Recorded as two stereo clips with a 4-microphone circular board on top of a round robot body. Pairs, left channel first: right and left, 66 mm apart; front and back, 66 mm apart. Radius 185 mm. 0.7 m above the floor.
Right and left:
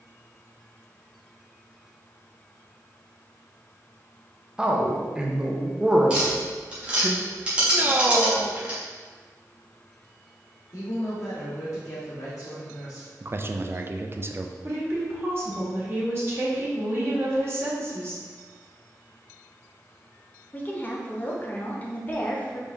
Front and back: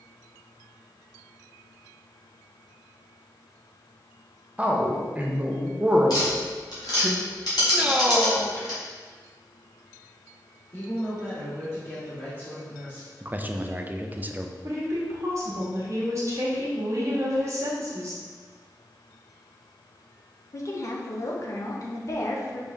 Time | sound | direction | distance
4.6 | a man speaking | 150° left | 1.0 m
6.1 | tapping | 15° left | 1.6 m
7.7 | a man speaking | 120° left | 0.8 m
10.7 | a woman speaking | 65° right | 1.8 m
13.2 | a man speaking | 125° left | 0.6 m
14.6 | a woman speaking | 140° left | 1.5 m
20.5 | a woman speaking | 30° right | 1.0 m